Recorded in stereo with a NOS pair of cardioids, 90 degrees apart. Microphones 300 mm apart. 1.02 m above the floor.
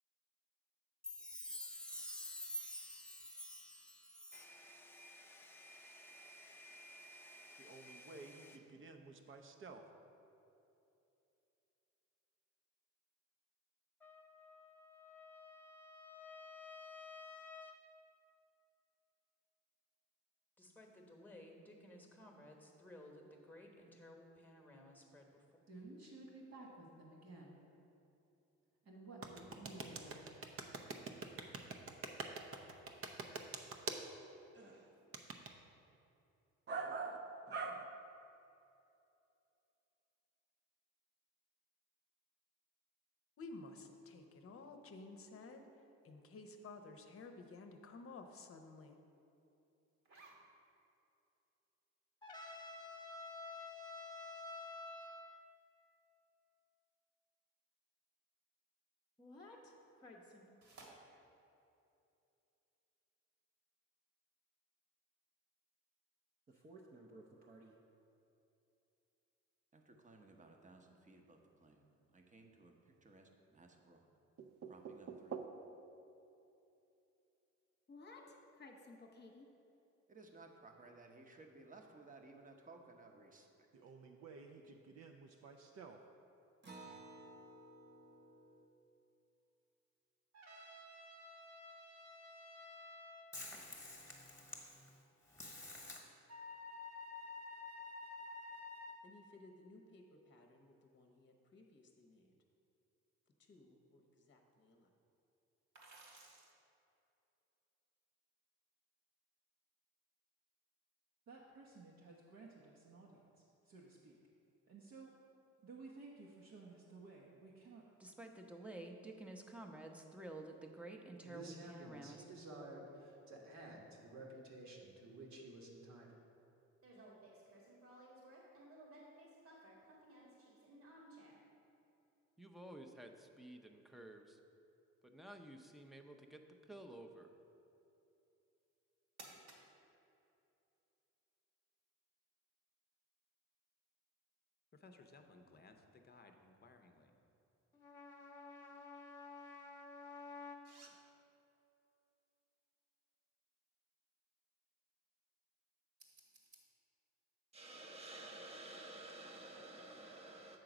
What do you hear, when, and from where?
1.0 s a chime: 5° left, 0.5 m
4.3 s a hair dryer: 5° left, 0.5 m
7.6 s a man speaking: 45° right, 0.7 m
14.0 s a trumpet: 5° left, 0.6 m
20.6 s a woman speaking: 5° left, 1.1 m
25.7 s a woman speaking: 65° right, 1.9 m
29.2 s a clap: 50° right, 0.7 m
34.5 s a gasp: 40° right, 1.3 m
36.7 s a shout: 35° right, 0.5 m
43.4 s a woman speaking: 50° left, 0.7 m
50.0 s a zipper: 65° right, 1.4 m
52.2 s a trumpet: 15° left, 1.3 m
59.2 s a woman speaking: 15° left, 0.8 m
60.6 s tearing paper: 70° right, 1.7 m
66.5 s a man speaking: 30° right, 0.7 m
69.7 s a man speaking: 25° right, 0.8 m
74.4 s knocking: 50° right, 0.5 m
77.9 s a woman speaking: 35° left, 1.0 m
80.1 s a man speaking: 30° right, 0.9 m
83.7 s a man speaking: 60° right, 0.5 m
86.6 s a guitar: 35° right, 0.9 m
90.3 s a trumpet: 60° right, 1.3 m
93.3 s frying: 10° left, 1.3 m
96.3 s a flute: 65° right, 1.5 m
99.0 s a woman speaking: 40° left, 0.8 m
105.8 s a dropped coin: 60° right, 1.7 m
111.3 s a woman speaking: 60° right, 0.9 m
118.0 s a woman speaking: 5° right, 0.8 m
121.2 s a man speaking: 70° right, 1.5 m
126.8 s a woman speaking: 65° right, 1.6 m
132.4 s a man speaking: straight ahead, 0.6 m
139.2 s crumpling: 65° right, 1.6 m
144.7 s a man speaking: 35° left, 0.7 m
147.7 s a trumpet: 15° left, 1.3 m
150.7 s a zipper: 55° right, 1.0 m
156.0 s scissors: 50° right, 1.4 m
157.5 s a hiss: 20° right, 0.8 m